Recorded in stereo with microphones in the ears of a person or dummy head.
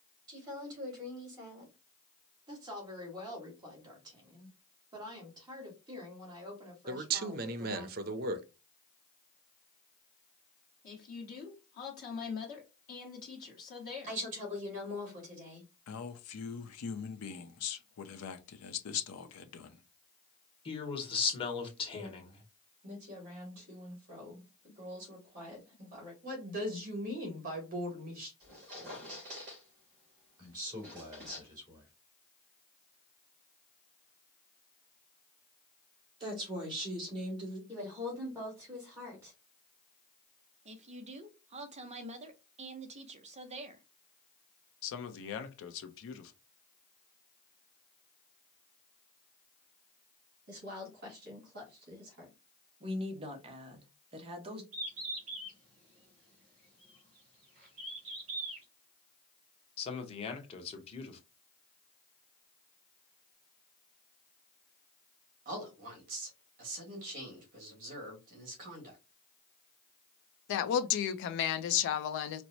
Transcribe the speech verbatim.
She fell into a dreamy silence. "That's all very well," replied D'Artagnan, "but I am tired of fearing when I open a fresh There were too many men for the work. If you do, I'll tell my mother and the teacher, so there. I shall trouble you no more for today." How few human beings would have acted as this dog had done. Here was the smell of tanning. Mitya ran to and fro. The girls were quiet and got "What does you mean by Burmistrz?" "I'm so glad," said his wife. "That's why she is named..." He would hold them both to his heart. "If you do, I'll tell my mother and the teacher, so there." Some of the anecdotes are beautiful. This wild question clutched at his heart. We need not add that had those... Some of the anecdotes are beautiful. All at once, a sudden change was observed in his conduct. "That will do, commanded Chauvelin.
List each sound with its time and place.
0.3 s a woman speaking: 20° right (ahead or behind), 2 m
2.5 s a woman speaking: 25° right (ahead or behind), 1.4 m
6.9 s a man speaking: 50° right (ahead or behind), 0.5 m
10.8 s a woman speaking: 50° left (ahead or behind), 1.1 m
14.0 s a woman speaking: 45° right (ahead or behind), 1.9 m
15.9 s a man speaking: 75° left (ahead or behind), 0.7 m
20.6 s a man speaking: 30° left (ahead or behind), 1.2 m
22.8 s a woman speaking: 45° right (ahead or behind), 1.9 m
26.2 s a woman speaking: 50° right (ahead or behind), 1.6 m
28.4 s a squeak: 50° right (ahead or behind), 2.5 m
30.4 s a man speaking: 25° right (ahead or behind), 2.5 m
36.2 s a woman speaking: 30° right (ahead or behind), 2.0 m
37.7 s a woman speaking: 20° right (ahead or behind), 1.5 m
40.6 s a woman speaking: 35° right (ahead or behind), 0.6 m
44.8 s a man speaking: 75° left (ahead or behind), 0.7 m
50.5 s a woman speaking: 55° right (ahead or behind), 1.7 m
52.8 s a woman speaking: 30° right (ahead or behind), 0.8 m
54.7 s a bird: 40° right (ahead or behind), 2 m
59.8 s a man speaking: 30° left (ahead or behind), 0.8 m
65.5 s a man speaking: 45° right (ahead or behind), 1.9 m
70.5 s a woman speaking: 65° left (ahead or behind), 0.5 m